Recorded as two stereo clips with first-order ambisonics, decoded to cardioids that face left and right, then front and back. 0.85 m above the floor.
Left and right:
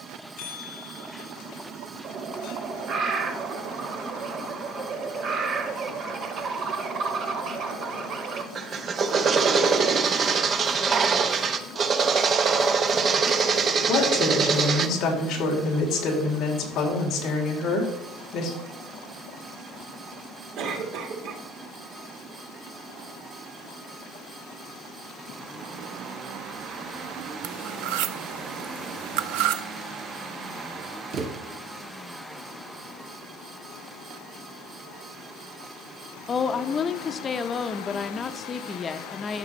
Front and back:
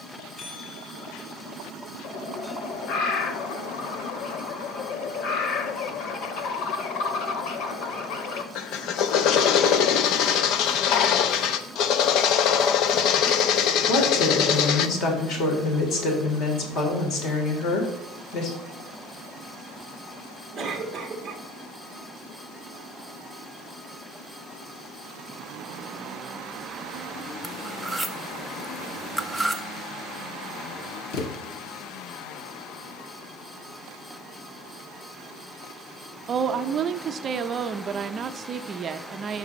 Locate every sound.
0.4 s a bell: 70° left, 4.5 m
2.0 s a bird: 35° right, 1.0 m
8.6 s a drill: 30° right, 0.6 m
13.9 s a woman speaking: 40° left, 3 m
20.6 s a cough: 105° right, 2 m
27.4 s cutlery clinking: 90° right, 0.6 m
31.1 s a thud: 35° right, 1.4 m
36.3 s a woman speaking: 140° left, 0.5 m